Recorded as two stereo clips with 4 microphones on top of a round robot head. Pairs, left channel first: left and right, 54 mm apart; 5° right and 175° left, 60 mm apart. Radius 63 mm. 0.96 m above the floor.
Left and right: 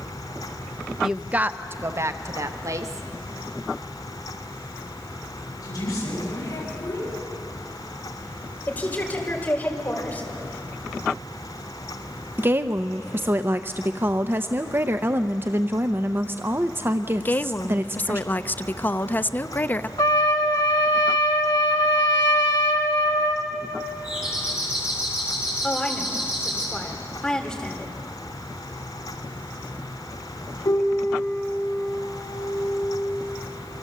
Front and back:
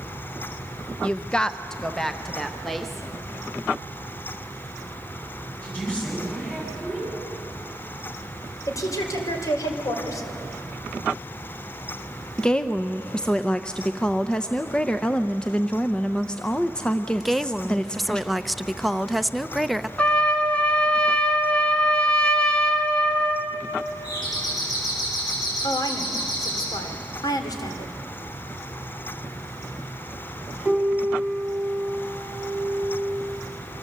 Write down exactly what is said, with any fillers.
You've got to go back to that place. Did you say that? The teacher took her to headquarters. Gaywu, for so it likes to be called, has no greater element of enjoyment amongst all its high gifts Gaywu, than its so it likes to be called, has no greater... Oh, I know, said the squire. I understand it.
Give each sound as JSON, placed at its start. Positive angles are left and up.
{"t": 1.0, "sound": "a woman speaking", "azimuth_deg": -25, "distance_m": 0.6}
{"t": 5.6, "sound": "a woman speaking", "azimuth_deg": 70, "distance_m": 9.0}
{"t": 8.7, "sound": "a woman speaking", "azimuth_deg": 25, "distance_m": 4.0}
{"t": 12.4, "sound": "a woman speaking", "azimuth_deg": -75, "distance_m": 0.7}
{"t": 17.2, "sound": "a woman speaking", "azimuth_deg": 80, "distance_m": 0.7}
{"t": 20.0, "sound": "a trumpet", "azimuth_deg": 65, "distance_m": 1.7}
{"t": 24.0, "sound": "a doorbell", "azimuth_deg": -20, "distance_m": 7.5}
{"t": 25.6, "sound": "a woman speaking", "azimuth_deg": 10, "distance_m": 2.5}
{"t": 30.6, "sound": "a piano", "azimuth_deg": 90, "distance_m": 3.5}